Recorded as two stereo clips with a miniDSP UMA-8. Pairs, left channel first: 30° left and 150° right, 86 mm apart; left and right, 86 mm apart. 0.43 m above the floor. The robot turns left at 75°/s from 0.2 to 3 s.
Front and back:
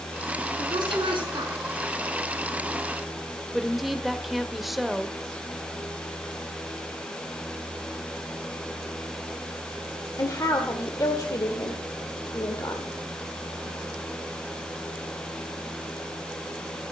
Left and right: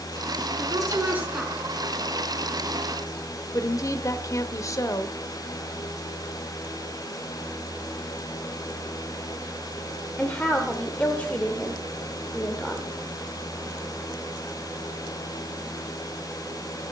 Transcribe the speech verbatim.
But indeed that can't be so. And how have you ill-treated him? He went on.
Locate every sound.
0.6 s a woman speaking: 120° right, 5 m; by 1.5 s 170° left, 5 m
3.5 s a woman speaking: 125° left, 1.2 m
10.2 s a woman speaking: 20° left, 1.6 m